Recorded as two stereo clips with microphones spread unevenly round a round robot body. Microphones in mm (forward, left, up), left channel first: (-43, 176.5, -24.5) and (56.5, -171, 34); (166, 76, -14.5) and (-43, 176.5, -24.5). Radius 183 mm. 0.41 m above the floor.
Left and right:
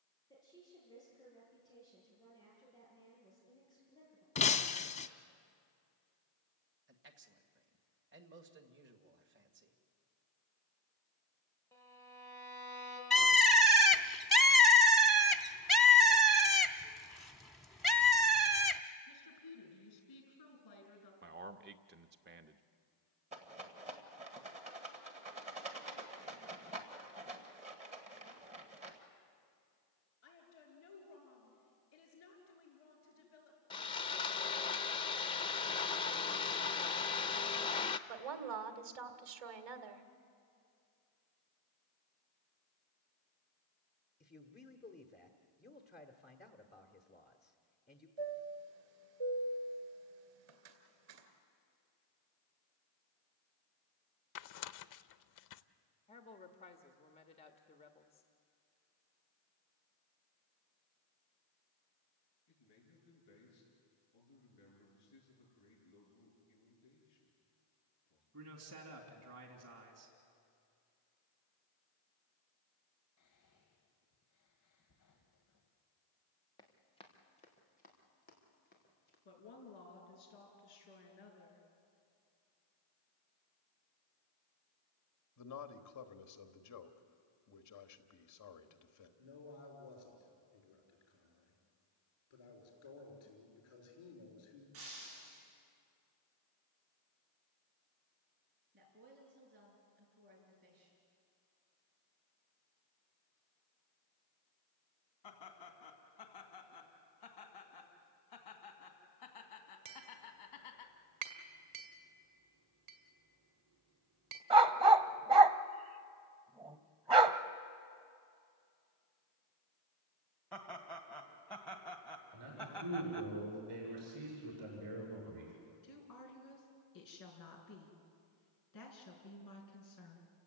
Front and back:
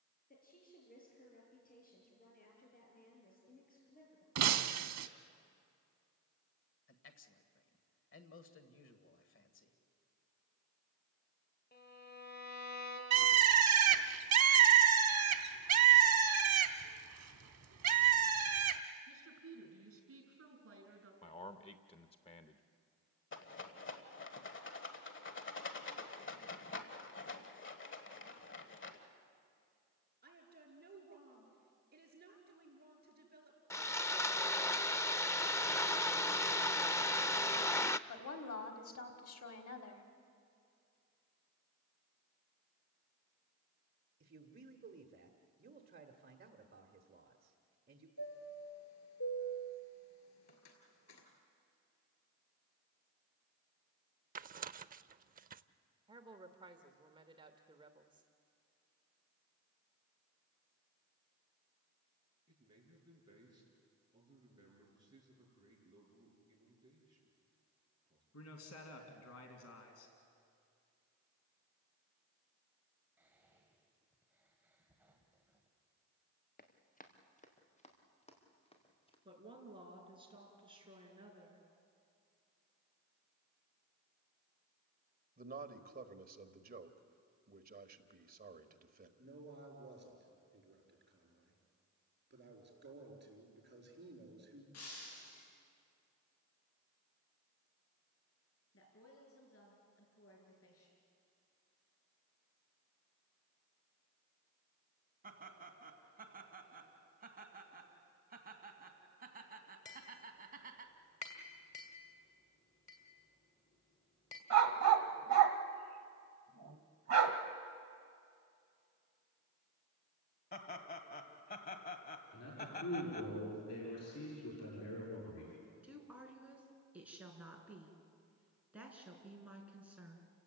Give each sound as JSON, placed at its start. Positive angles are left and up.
{"t": 0.3, "sound": "a woman speaking", "azimuth_deg": 25, "distance_m": 7.5}
{"t": 4.3, "sound": "breaking glass", "azimuth_deg": 180, "distance_m": 0.6}
{"t": 6.9, "sound": "a man speaking", "azimuth_deg": -10, "distance_m": 1.8}
{"t": 11.7, "sound": "a violin", "azimuth_deg": 20, "distance_m": 4.5}
{"t": 13.1, "sound": "a bird", "azimuth_deg": -165, "distance_m": 0.6}
{"t": 19.1, "sound": "a woman speaking", "azimuth_deg": 130, "distance_m": 5.5}
{"t": 21.2, "sound": "a man speaking", "azimuth_deg": -40, "distance_m": 0.8}
{"t": 23.3, "sound": "a rattle", "azimuth_deg": 0, "distance_m": 1.7}
{"t": 30.2, "sound": "a woman speaking", "azimuth_deg": 110, "distance_m": 6.5}
{"t": 33.7, "sound": "sawing", "azimuth_deg": 50, "distance_m": 0.5}
{"t": 38.1, "sound": "a woman speaking", "azimuth_deg": -60, "distance_m": 1.8}
{"t": 44.2, "sound": "a man speaking", "azimuth_deg": 150, "distance_m": 1.3}
{"t": 48.2, "sound": "a chime", "azimuth_deg": -55, "distance_m": 2.5}
{"t": 54.4, "sound": "tearing paper", "azimuth_deg": 105, "distance_m": 0.6}
{"t": 56.1, "sound": "a woman speaking", "azimuth_deg": 125, "distance_m": 1.1}
{"t": 62.5, "sound": "a man speaking", "azimuth_deg": 85, "distance_m": 7.5}
{"t": 68.3, "sound": "a man speaking", "azimuth_deg": -25, "distance_m": 3.0}
{"t": 73.2, "sound": "whispering", "azimuth_deg": 75, "distance_m": 2.5}
{"t": 76.6, "sound": "running footsteps", "azimuth_deg": 25, "distance_m": 3.0}
{"t": 79.2, "sound": "a woman speaking", "azimuth_deg": 85, "distance_m": 5.5}
{"t": 85.4, "sound": "a man speaking", "azimuth_deg": 115, "distance_m": 1.6}
{"t": 89.2, "sound": "a man speaking", "azimuth_deg": 115, "distance_m": 6.5}
{"t": 94.7, "sound": "breaking glass", "azimuth_deg": -20, "distance_m": 8.5}
{"t": 98.7, "sound": "a woman speaking", "azimuth_deg": -10, "distance_m": 7.5}
{"t": 105.2, "sound": "laughter", "azimuth_deg": 105, "distance_m": 2.5}
{"t": 109.8, "sound": "tapping", "azimuth_deg": -75, "distance_m": 1.7}
{"t": 114.5, "sound": "a dog barking", "azimuth_deg": -155, "distance_m": 0.8}
{"t": 120.5, "sound": "laughter", "azimuth_deg": 25, "distance_m": 2.5}
{"t": 122.3, "sound": "a man speaking", "azimuth_deg": -35, "distance_m": 8.0}
{"t": 125.8, "sound": "a woman speaking", "azimuth_deg": 70, "distance_m": 5.0}